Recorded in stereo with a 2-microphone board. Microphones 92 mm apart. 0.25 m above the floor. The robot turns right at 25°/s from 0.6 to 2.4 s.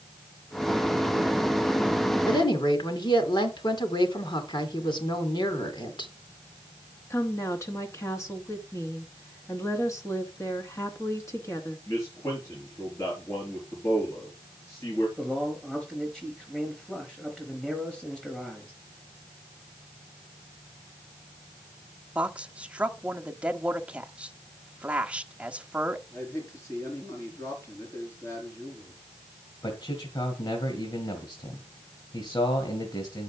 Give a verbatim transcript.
At any rate, when he at length went away from Hawkeye, he was no nearer it. "Come now to my castle with me, and let us live there happily together." Miss Quinton killed that one with the bolo. See where... The long, obstinate cheeks ran flush up to the narrow, sinister eyes. Fox struck one of the dead water cats, flashed as fur. I'd hate to see any money dropped in it as bad as you would. But Chichikov never even noticed him. He saw in the distance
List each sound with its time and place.
2.3 s a woman speaking: 55° left (ahead or behind), 2.5 m
7.1 s a woman speaking: 35° left (ahead or behind), 2.5 m
11.9 s a man speaking: 30° left (ahead or behind), 4 m
15.2 s a man speaking: 10° left (ahead or behind), 5 m
22.1 s a woman speaking: 15° right (ahead or behind), 1.0 m
26.1 s a man speaking: 35° left (ahead or behind), 6 m
29.6 s a man speaking: 55° left (ahead or behind), 2 m